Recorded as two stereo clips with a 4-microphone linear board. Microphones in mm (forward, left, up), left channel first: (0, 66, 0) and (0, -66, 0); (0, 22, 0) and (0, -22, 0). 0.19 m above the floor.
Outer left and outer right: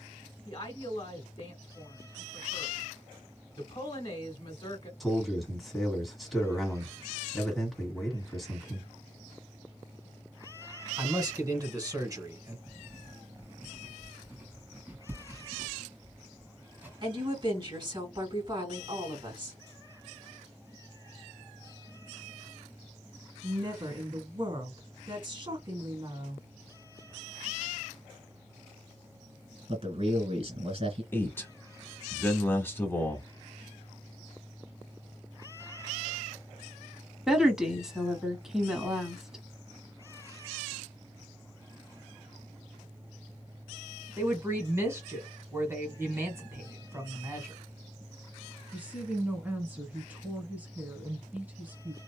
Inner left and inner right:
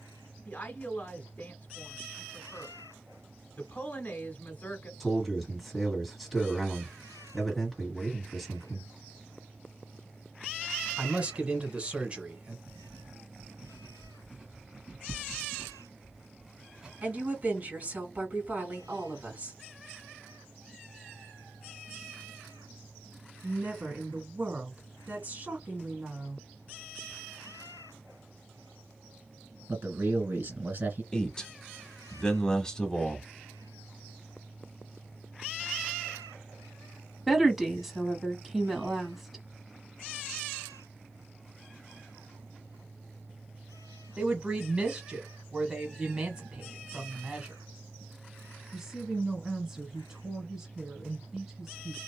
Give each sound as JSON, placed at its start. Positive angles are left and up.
{"t": 0.5, "sound": "a woman speaking", "side_deg": 40, "distance_m": 1.2}
{"t": 5.0, "sound": "a man speaking", "side_deg": 0, "distance_m": 1.6}
{"t": 11.0, "sound": "a man speaking", "side_deg": -30, "distance_m": 1.1}
{"t": 12.7, "sound": "writing", "side_deg": -15, "distance_m": 1.6}
{"t": 17.0, "sound": "a woman speaking", "side_deg": -40, "distance_m": 2.0}
{"t": 23.4, "sound": "a woman speaking", "side_deg": -40, "distance_m": 2.5}
{"t": 29.7, "sound": "a man speaking", "side_deg": -50, "distance_m": 2.0}
{"t": 31.1, "sound": "a man speaking", "side_deg": 15, "distance_m": 1.0}
{"t": 37.3, "sound": "a woman speaking", "side_deg": -5, "distance_m": 1.1}
{"t": 44.2, "sound": "a woman speaking", "side_deg": -20, "distance_m": 1.1}
{"t": 48.7, "sound": "a woman speaking", "side_deg": -15, "distance_m": 1.3}